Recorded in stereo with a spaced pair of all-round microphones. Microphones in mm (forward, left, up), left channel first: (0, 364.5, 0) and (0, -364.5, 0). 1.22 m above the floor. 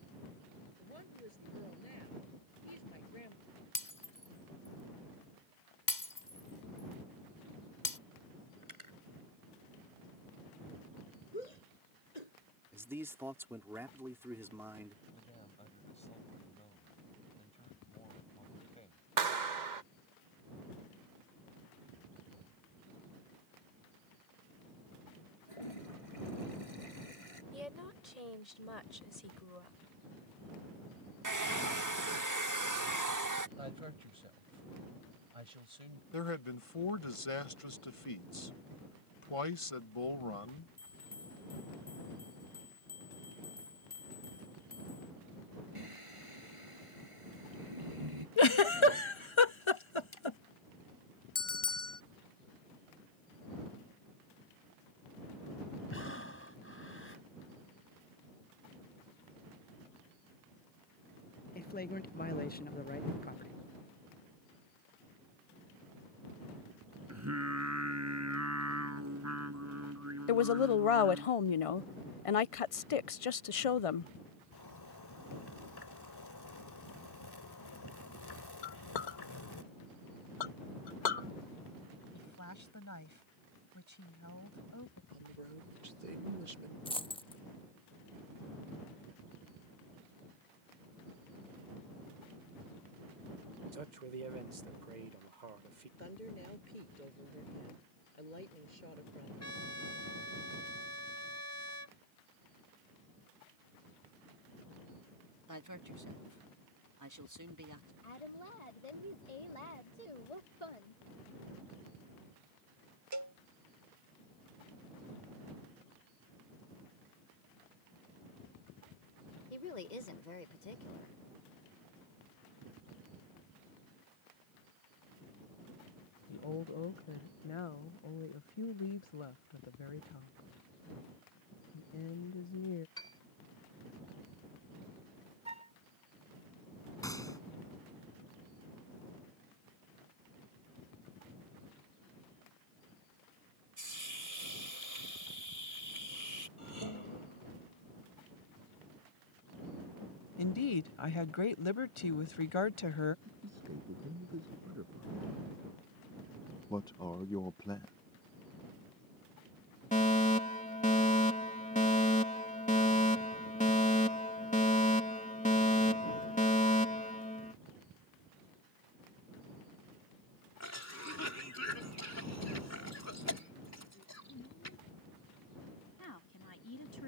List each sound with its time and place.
0.8 s a woman speaking: 55° left (ahead or behind)
3.8 s breaking glass: 85° left
8.6 s cutlery clinking: 40° right (ahead or behind)
11.3 s a shout: 65° left (ahead or behind)
12.7 s a man speaking: 5° right (ahead or behind)
15.1 s a man speaking: 10° left (ahead or behind)
19.2 s a clap: 80° right
25.5 s a toilet flushing: 50° left (ahead or behind)
27.5 s a woman speaking: 60° left (ahead or behind)
31.2 s a hair dryer: 25° right (ahead or behind)
33.6 s a man speaking: 55° right (ahead or behind)
36.1 s a man speaking: 45° left (ahead or behind)
40.8 s a bell: 10° left (ahead or behind)
45.8 s singing: 45° right (ahead or behind)
48.4 s a giggle: 40° left (ahead or behind)
51.4 s a bell: 50° left (ahead or behind)
55.9 s breathing: 15° left (ahead or behind)
61.5 s a man speaking: 15° left (ahead or behind)
67.1 s singing: 20° right (ahead or behind)
70.3 s a woman speaking: 50° left (ahead or behind)
74.5 s a zipper: 30° left (ahead or behind)
78.6 s a clink: 75° left (ahead or behind)
82.1 s a woman speaking: 25° left (ahead or behind)
85.1 s a woman speaking: 70° right (ahead or behind)
86.8 s a dropped coin: 10° left (ahead or behind)
93.7 s a man speaking: 75° right (ahead or behind)
96.0 s a woman speaking: 85° left
99.4 s a trumpet: 20° left (ahead or behind)
105.5 s a man speaking: 25° right (ahead or behind)
108.0 s a woman speaking: 60° left (ahead or behind)
113.1 s a cowbell: 25° right (ahead or behind)
119.5 s a woman speaking: 75° left (ahead or behind)
126.3 s a woman speaking: 45° left (ahead or behind)
133.0 s a piano: 5° left (ahead or behind)
135.4 s a flute: 10° right (ahead or behind)
137.0 s a gunshot: 5° left (ahead or behind)
143.8 s a hiss: 25° right (ahead or behind)
146.6 s dishes clattering: 40° left (ahead or behind)
150.4 s a woman speaking: 45° left (ahead or behind)
153.2 s a man speaking: 20° right (ahead or behind)
156.7 s a man speaking: 5° left (ahead or behind)
159.9 s a fire alarm: 10° left (ahead or behind)
170.6 s a cough: 20° left (ahead or behind)
176.0 s a woman speaking: 30° left (ahead or behind)